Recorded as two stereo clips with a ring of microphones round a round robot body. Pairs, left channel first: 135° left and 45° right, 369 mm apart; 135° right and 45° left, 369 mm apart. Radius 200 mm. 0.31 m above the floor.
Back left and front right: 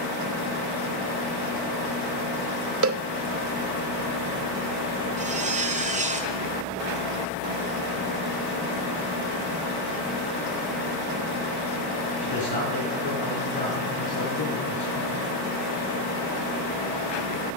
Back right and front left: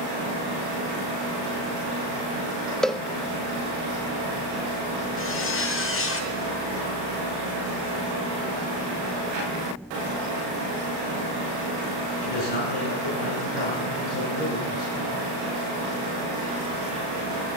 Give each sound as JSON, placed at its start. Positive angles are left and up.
{"t": 2.8, "sound": "a cowbell", "azimuth_deg": -50, "distance_m": 0.5}
{"t": 5.2, "sound": "a zipper", "azimuth_deg": -105, "distance_m": 1.3}
{"t": 12.2, "sound": "a man speaking", "azimuth_deg": -155, "distance_m": 6.0}